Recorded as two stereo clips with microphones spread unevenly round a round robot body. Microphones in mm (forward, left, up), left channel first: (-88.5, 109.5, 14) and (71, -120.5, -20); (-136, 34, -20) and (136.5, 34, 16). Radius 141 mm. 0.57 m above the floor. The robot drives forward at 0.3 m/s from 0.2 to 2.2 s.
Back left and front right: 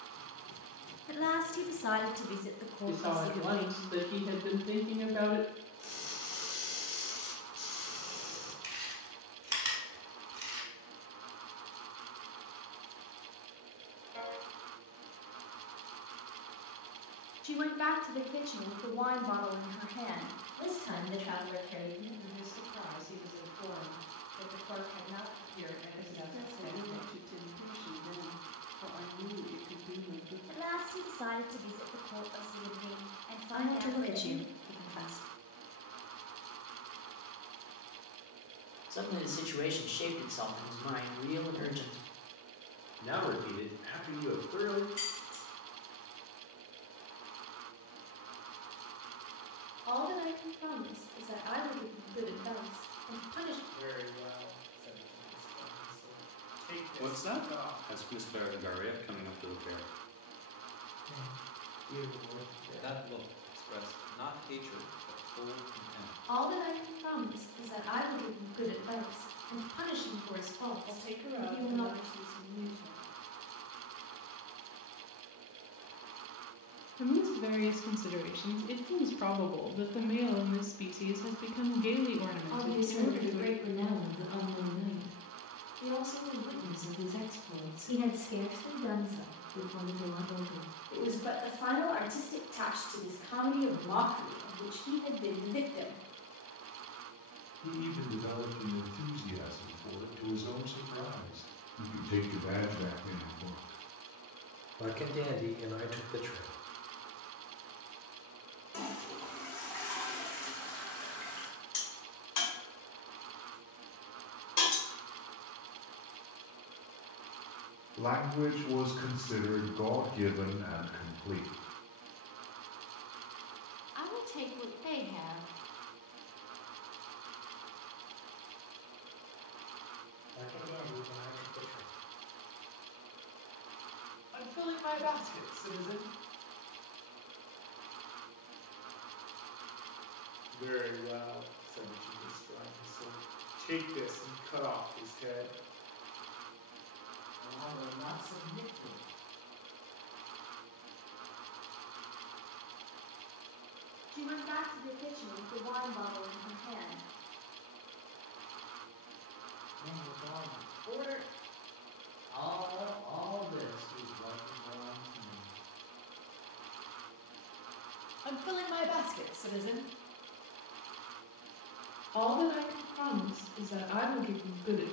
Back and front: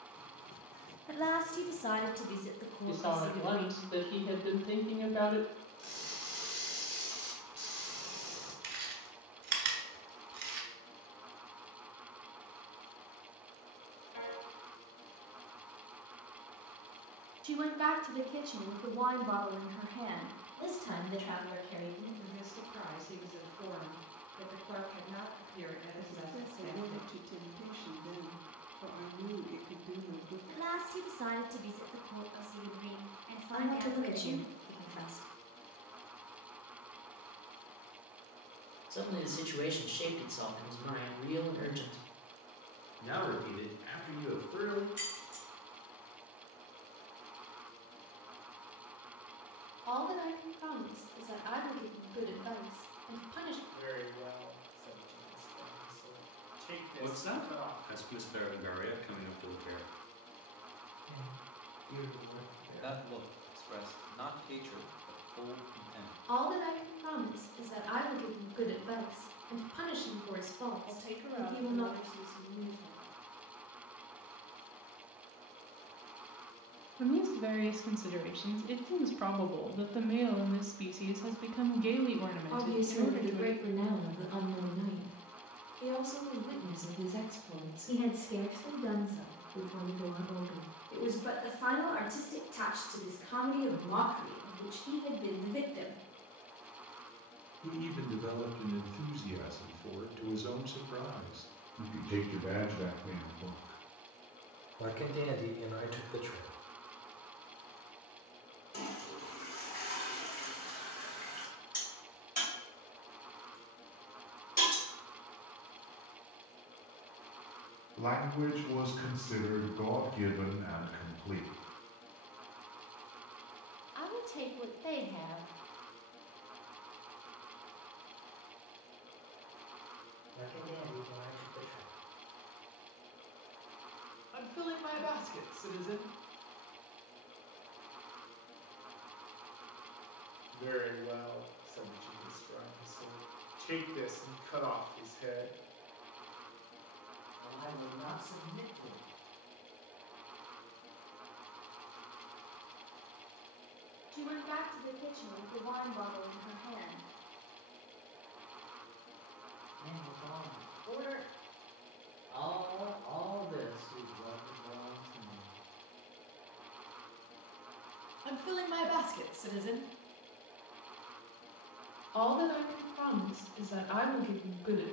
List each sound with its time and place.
1.1 s a woman speaking: 120° left, 0.6 m; by 3.9 s 155° left, 0.7 m
2.9 s a woman speaking: 120° right, 1.0 m
5.8 s crushing: 130° left, 2 m
8.6 s chewing: 10° right, 0.8 m
14.1 s a piano: 150° right, 1.8 m
17.4 s a woman speaking: 75° left, 0.8 m
20.6 s a woman speaking: 105° left, 1.8 m
22.2 s a woman speaking: 95° left, 1.5 m
26.0 s a woman speaking: 10° left, 0.7 m
30.5 s a woman speaking: 50° left, 0.6 m
33.5 s a woman speaking: 140° left, 0.8 m
38.9 s a man speaking: 135° left, 1.3 m
43.0 s a man speaking: 155° left, 1.5 m
45.0 s keys jangling: 130° left, 2.5 m
49.9 s a woman speaking: 75° right, 0.8 m
53.7 s a man speaking: 115° left, 1.2 m
57.0 s a man speaking: 170° right, 0.9 m
61.1 s a man speaking: 170° left, 1.3 m
62.8 s a man speaking: 115° left, 0.7 m
66.3 s a woman speaking: 100° left, 1.7 m
70.9 s a woman speaking: 85° right, 0.7 m
77.0 s a woman speaking: 105° left, 0.6 m
82.5 s a woman speaking: 100° left, 2.5 m
87.9 s a woman speaking: 100° left, 2 m
90.9 s a woman speaking: 130° left, 1.8 m
97.6 s a man speaking: 95° left, 1.2 m
101.8 s a man speaking: 90° left, 1.7 m
104.8 s a man speaking: 135° right, 0.9 m
108.7 s a toilet flushing: 150° right, 1.0 m
111.7 s a crack: 125° left, 2.5 m
118.0 s a man speaking: straight behind, 1.8 m
124.0 s a woman speaking: 115° left, 0.7 m
130.3 s a man speaking: 130° left, 1.2 m
134.3 s a woman speaking: 100° left, 1.4 m
140.5 s a man speaking: 175° right, 1.2 m
147.4 s a man speaking: 110° left, 1.9 m
154.1 s a woman speaking: 125° right, 1.2 m
159.8 s a man speaking: 175° right, 1.8 m
162.3 s a man speaking: 95° left, 1.4 m
168.2 s a woman speaking: 60° left, 0.7 m
172.1 s a woman speaking: 170° right, 1.4 m